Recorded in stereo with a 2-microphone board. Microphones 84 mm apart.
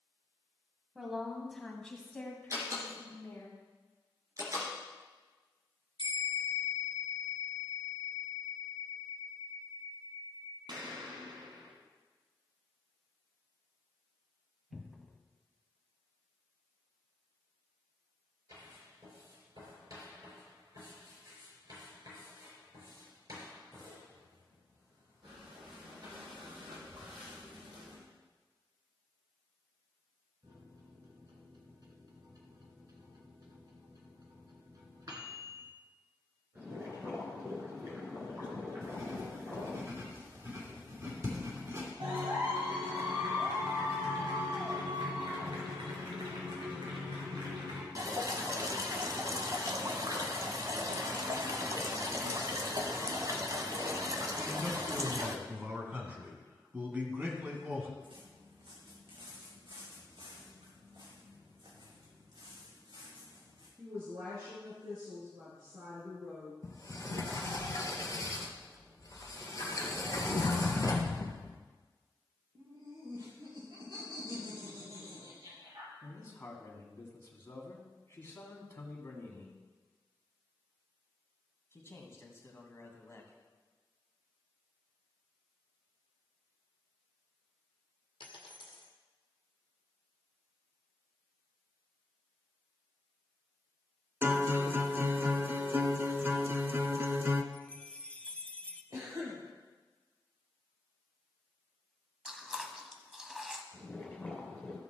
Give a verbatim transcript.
For a long time, she stared purposely in the mirror. Will be greatly altered. He was lashing the thistles by the side of the road. When this heart-rending business was over, she summoned Tony Bernini. She changed and stood on her other leg.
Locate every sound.
0.9 s a woman speaking: 10° right (ahead or behind), 1.6 m; by 3.5 s 35° left (ahead or behind), 2 m
2.5 s a door slam: 45° right (ahead or behind), 3 m
6.0 s a bell: 65° right (ahead or behind), 3.5 m
10.7 s an explosion: 60° right (ahead or behind), 2 m
14.7 s a cupboard door: centre (ahead or behind), 1.1 m
18.5 s writing: 55° right (ahead or behind), 5 m
25.2 s breathing: 80° right, 2.5 m
30.4 s a microwave: 50° right (ahead or behind), 2 m
36.5 s boiling: 30° right (ahead or behind), 4 m
38.8 s writing: 40° right (ahead or behind), 3 m
42.0 s a clap: 70° right (ahead or behind), 4 m
48.0 s dripping: 45° right (ahead or behind), 1.0 m
54.4 s a man speaking: 25° right (ahead or behind), 2.5 m
58.0 s footsteps: 70° right (ahead or behind), 3.5 m; by 63.7 s 75° right (ahead or behind), 6.5 m
63.8 s a woman speaking: 45° right (ahead or behind), 3 m
66.6 s a sliding door: 40° left (ahead or behind), 1.6 m
72.5 s laughter: 70° right (ahead or behind), 5.5 m
76.0 s a man speaking: 30° left (ahead or behind), 2 m
81.7 s a man speaking: 35° left (ahead or behind), 1.8 m
88.2 s a dropped coin: 70° left (ahead or behind), 1.9 m
94.2 s a guitar: 25° right (ahead or behind), 0.7 m
97.5 s a chime: 20° left (ahead or behind), 0.6 m
98.9 s a cough: 40° right (ahead or behind), 1.2 m
102.2 s chewing: 10° right (ahead or behind), 1.1 m
103.7 s boiling: 15° left (ahead or behind), 4 m